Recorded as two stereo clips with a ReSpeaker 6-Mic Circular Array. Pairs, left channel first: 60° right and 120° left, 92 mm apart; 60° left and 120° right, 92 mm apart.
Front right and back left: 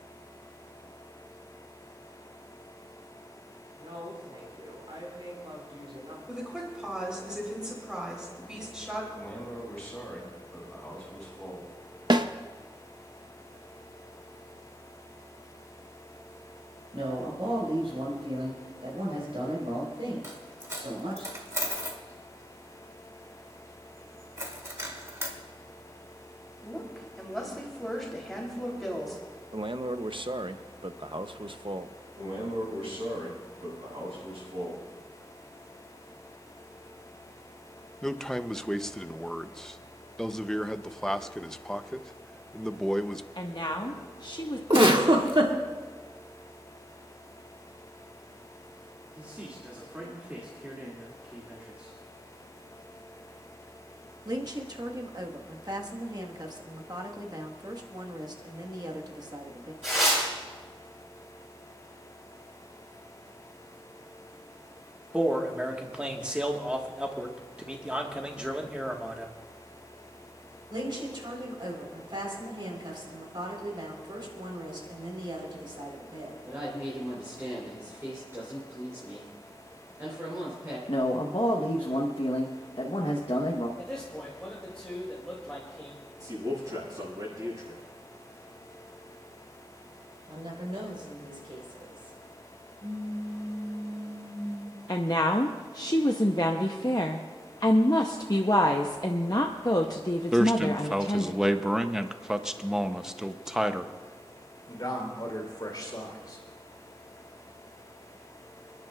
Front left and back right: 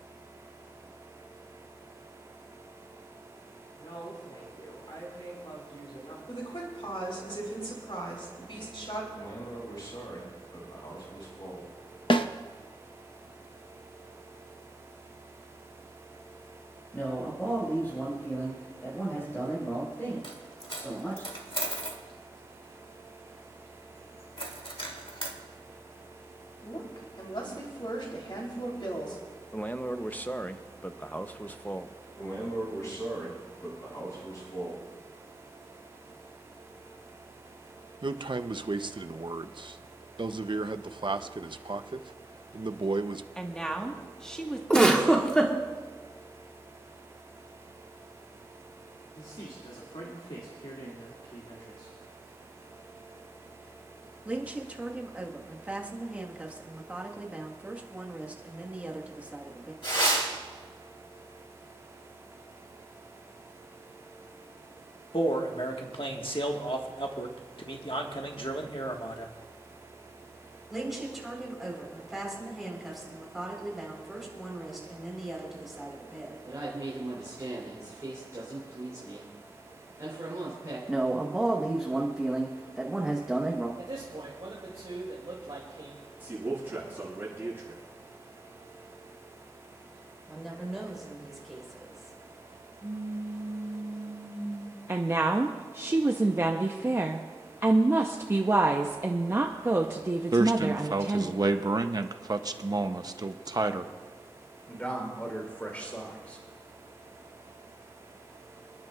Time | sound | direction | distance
3.8 | a woman speaking | 95° left | 4.5 m
6.3 | a woman speaking | 40° left | 3.5 m
9.1 | a man speaking | 20° left | 5.5 m
12.1 | a snare drum | 85° left | 0.6 m
16.9 | a man speaking | 125° left | 5 m
20.2 | a dropped coin | 65° left | 1.6 m
26.6 | a woman speaking | 30° left | 3 m
29.5 | a man speaking | 130° left | 0.6 m
32.2 | a man speaking | 110° left | 7 m
38.0 | a man speaking | 145° right | 0.6 m
43.4 | a woman speaking | 25° right | 1.4 m
44.7 | a giggle | 140° left | 1.3 m
49.1 | a man speaking | 45° left | 2.5 m
54.2 | a woman speaking | 165° left | 1.4 m
59.8 | tearing paper | 35° left | 6 m
65.1 | a man speaking | 45° left | 1.4 m
70.7 | a woman speaking | 150° left | 4 m
76.5 | a woman speaking | straight behind | 4 m
80.9 | a man speaking | 35° right | 1.0 m
83.8 | a man speaking | 140° right | 2 m
86.2 | a man speaking | 170° left | 7 m
90.3 | a woman speaking | 150° left | 4 m
92.8 | a pop | 175° left | 1.1 m
94.9 | a woman speaking | 70° right | 0.6 m
100.3 | a man speaking | 155° right | 0.6 m
104.7 | a man speaking | 15° right | 3 m